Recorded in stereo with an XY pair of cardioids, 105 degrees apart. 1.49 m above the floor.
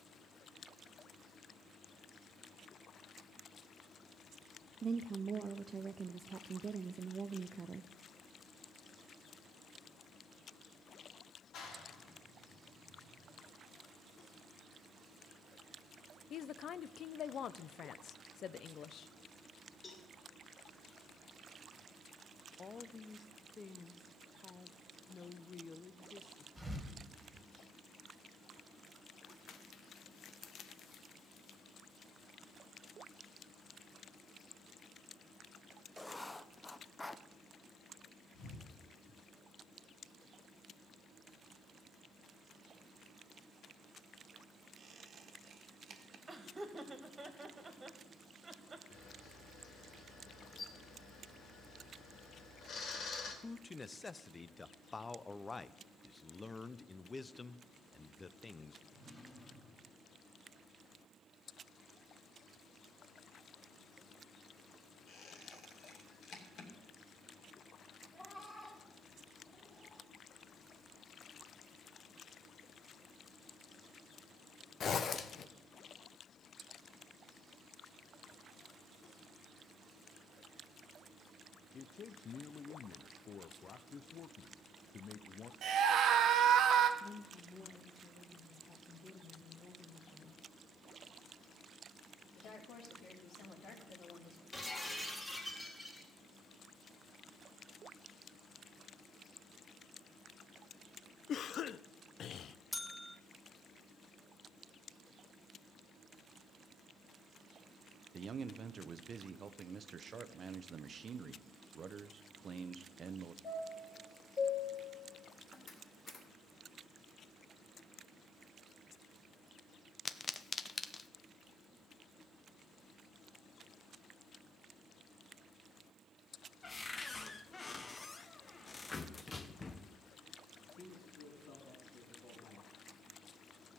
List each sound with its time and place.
4.8 s a woman speaking: 40° right, 0.5 m
11.5 s a clap: 70° left, 3 m
16.3 s a woman speaking: 55° left, 0.6 m
19.8 s a cowbell: 35° left, 2.5 m
22.6 s a woman speaking: 35° left, 0.8 m
26.6 s a thud: 15° right, 2.5 m
29.2 s crumpling: 60° left, 0.9 m
36.0 s writing: 10° left, 0.7 m
38.3 s a thud: 65° left, 3.5 m
44.8 s a squeak: 55° right, 1.6 m
46.3 s laughter: 30° right, 2 m
48.9 s a camera shutter: 60° left, 3 m
53.4 s a man speaking: 25° left, 0.6 m
58.9 s a drawer: 10° left, 2.0 m
65.1 s a squeak: 60° left, 2.5 m
68.1 s a cat meowing: 5° left, 2.5 m
74.8 s a zipper: 50° left, 0.9 m
81.7 s a man speaking: 45° left, 0.5 m
85.6 s a scream: 65° right, 1.5 m
87.0 s a woman speaking: 35° left, 1.7 m
92.4 s a woman speaking: 65° left, 3 m
94.5 s breaking glass: 15° left, 2.5 m
101.3 s a cough: 55° left, 0.5 m
102.7 s a bell: 10° left, 1.0 m
108.1 s a man speaking: 50° right, 0.8 m
113.4 s a chime: 45° left, 3 m
120.0 s a pop: 30° left, 0.8 m
126.6 s a cupboard door: 25° left, 1.0 m
130.6 s a man speaking: 70° left, 4 m